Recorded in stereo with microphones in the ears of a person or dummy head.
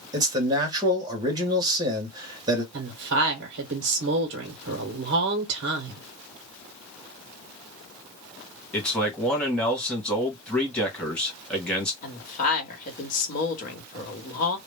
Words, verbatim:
It's the natural, original sin that... It, and the fire had been smoldering for a long time. It's like one of Nelson's old three-deckers against... And the fire had been smoldering for a long...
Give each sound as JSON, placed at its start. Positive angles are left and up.
{"t": 0.1, "sound": "a man speaking", "side_deg": -20, "distance_m": 0.8}
{"t": 2.7, "sound": "a woman speaking", "side_deg": -60, "distance_m": 0.7}
{"t": 8.7, "sound": "a man speaking", "side_deg": 10, "distance_m": 1.4}
{"t": 12.0, "sound": "a woman speaking", "side_deg": 45, "distance_m": 1.1}